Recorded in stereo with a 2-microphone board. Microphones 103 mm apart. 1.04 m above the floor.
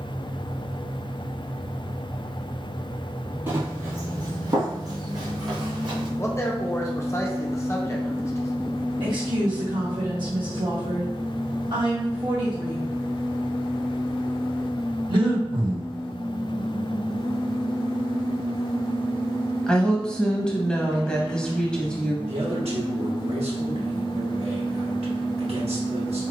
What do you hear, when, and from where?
3.5 s running footsteps: 20° right (ahead or behind), 1.1 m; by 6.1 s 50° right (ahead or behind), 2 m
6.2 s a man speaking: 30° left (ahead or behind), 0.5 m
9.0 s a woman speaking: 50° right (ahead or behind), 1.9 m
15.1 s breathing: 55° right (ahead or behind), 1.8 m
19.7 s a woman speaking: 10° left (ahead or behind), 0.8 m
22.3 s a man speaking: 85° right, 1.3 m